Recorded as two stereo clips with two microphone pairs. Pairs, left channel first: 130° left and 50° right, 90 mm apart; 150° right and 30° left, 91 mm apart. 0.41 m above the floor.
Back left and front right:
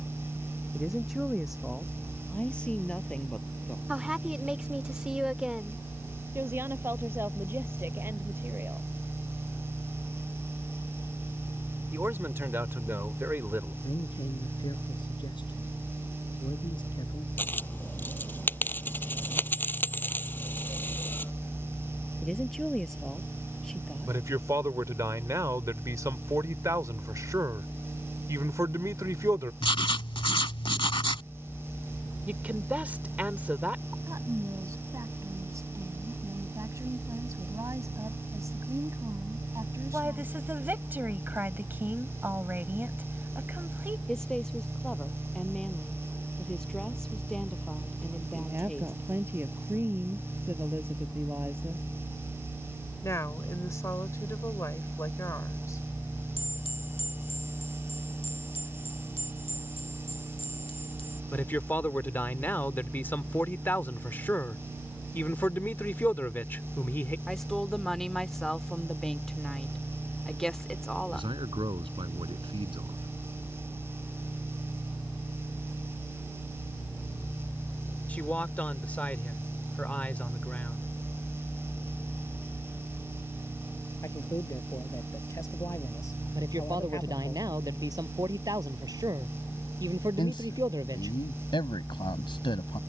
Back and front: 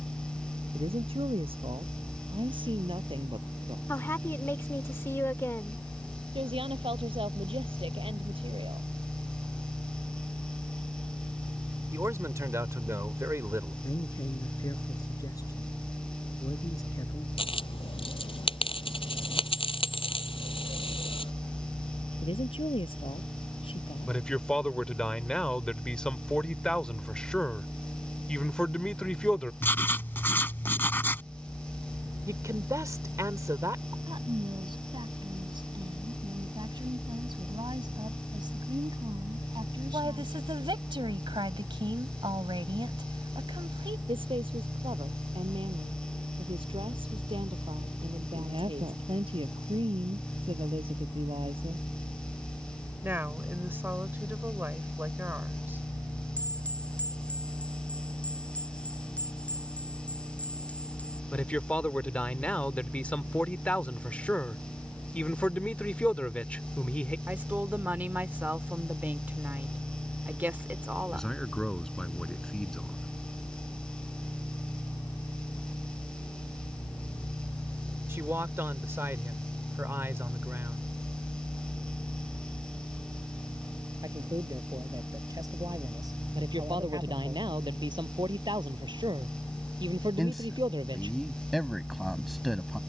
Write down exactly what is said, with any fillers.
It isn't Julia's fault. I see nothing but the... How happy it makes me to see you again. Josiana felt herself majestic and material. The oarsman turned out to know very little. Then came the fearful suggestion. Were these kettles? It isn't Julia's fault, she thought. But if your father were to die now, there'd be some forty thousand for sure. Even for Dmitri Fyodor. You can best answer that. Cotton mills, factories, and manufacturing plants would rise up as the green corn after... Why, this is a victory, cried the king, all radiant. A complete... His face was clever and manly, but his dress was dandified and in bad taste. We have got plenty of cream, said Elizabeth Eliza. Now, in the solitude of a life like ours. But if your father were to die now, there'd be some forty thousand for sure. Even for Dmitri Fyodorovich, whom he hated. I stole the money myself from the bank tonight. I guess it's all up. Desire grows by what it feeds on. She walked on beside him, her eyes on the ground. I conclude, therefore, that the test of liveliness... But if your father were to die now, there'd be some forty thousand for sure. Even for Dmitri Fyodorovich. Every cloud stood upon...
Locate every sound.
0.7 s a woman speaking: 35° left
2.3 s a man speaking: 50° left
3.9 s a woman speaking: 125° right
6.3 s a woman speaking: 15° left
11.9 s a man speaking: 5° right
13.8 s a man speaking: 160° left
17.4 s a dropped coin: 165° right
22.2 s a woman speaking: 145° right
24.1 s a man speaking: 80° right
29.6 s writing: 145° left
32.3 s a woman speaking: 10° left
34.1 s a woman speaking: straight ahead
39.9 s a woman speaking: 15° left
44.1 s a woman speaking: 45° left
48.3 s a woman speaking: 15° left
53.0 s a woman speaking: 90° left
56.4 s a bell: 135° left
61.3 s a man speaking: 160° left
67.3 s a woman speaking: 55° left
71.1 s a man speaking: 70° right
78.1 s a man speaking: 70° left
84.0 s a man speaking: 75° left
86.3 s a man speaking: 5° right
90.2 s a man speaking: 120° left